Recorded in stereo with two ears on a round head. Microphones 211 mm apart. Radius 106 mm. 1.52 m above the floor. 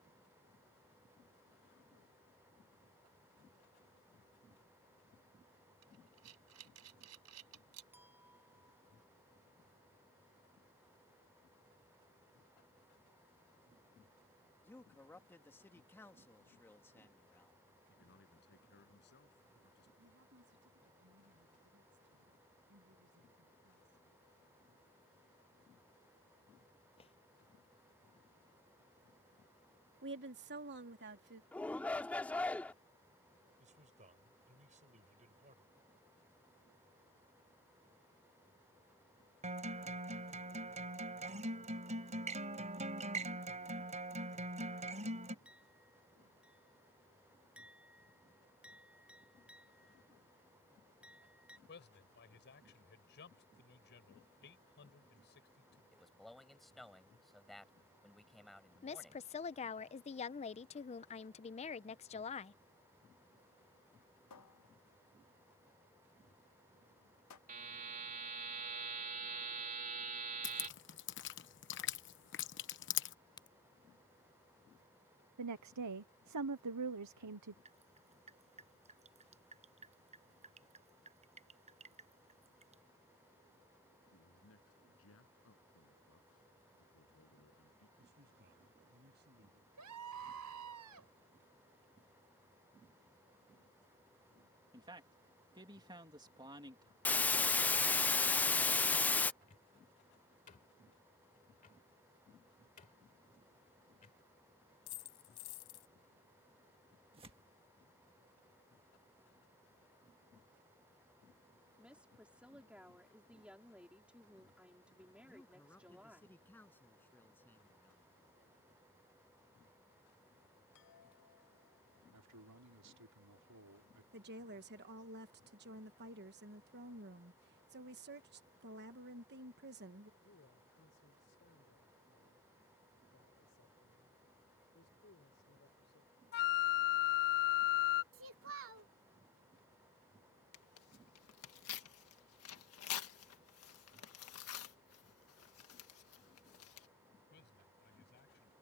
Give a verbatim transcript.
You corrupted the city council, shrilled Samuel. He cannot even take care of himself. We had been so long without food. This was done, and we saluted in order. The president, by his action, had jumped the new general eight hundred sixty-two. It was blowing and snowing, so that when we came out in the Miss morning... Miss Priscilla Gower is the young lady to whom I am to be married next July. The next day, some of the rulers came to... In fact, Gibby found the spawning... Miss Priscilla Gower is the young lady to whom I am to be married you next July. The city council, shrilled Samuel. After running a stick in the hole, the jailers had all left to join the fighters in the throne room, so we searched the labyrinthine prison.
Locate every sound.
5.8 s breathing: 75° right (ahead or behind)
7.9 s a clink: 10° right (ahead or behind)
14.6 s a man speaking: 10° left (ahead or behind)
17.9 s a man speaking: 50° left (ahead or behind)
20.0 s a woman speaking: 50° right (ahead or behind)
27.0 s a drawer: 25° left (ahead or behind)
30.0 s a woman speaking: 50° right (ahead or behind)
31.5 s a shout: 5° left (ahead or behind)
33.6 s a man speaking: 30° right (ahead or behind)
39.4 s a guitar: 30° right (ahead or behind)
45.5 s a clink: 5° right (ahead or behind)
51.7 s a man speaking: 50° left (ahead or behind)
55.9 s a man speaking: centre (ahead or behind)
58.8 s a woman speaking: 30° left (ahead or behind)
64.3 s a cupboard door: 85° left
67.5 s a buzzer: 35° right (ahead or behind)
70.4 s dripping: 55° left (ahead or behind)
73.4 s a crack: 20° left (ahead or behind)
75.4 s a woman speaking: 85° right
77.7 s dripping: 30° right (ahead or behind)
84.1 s a man speaking: 60° left (ahead or behind)
88.0 s a man speaking: 45° right (ahead or behind)
89.8 s a scream: 80° right
94.7 s a man speaking: 20° right (ahead or behind)
97.0 s a hiss: 5° left (ahead or behind)
99.4 s a cupboard door: 35° left (ahead or behind)
104.9 s a dropped coin: 70° left (ahead or behind)
107.1 s tearing paper: 25° right (ahead or behind)
111.8 s a woman speaking: 5° right (ahead or behind)
115.3 s a man speaking: 10° left (ahead or behind)
120.8 s a chime: 85° left
122.1 s a man speaking: 85° right
124.1 s a woman speaking: 45° right (ahead or behind)
130.2 s a man speaking: 55° left (ahead or behind)
136.3 s a flute: 45° left (ahead or behind)
138.1 s a child speaking: 60° right (ahead or behind)
140.5 s tearing paper: 70° left (ahead or behind)
147.3 s a man speaking: 45° left (ahead or behind)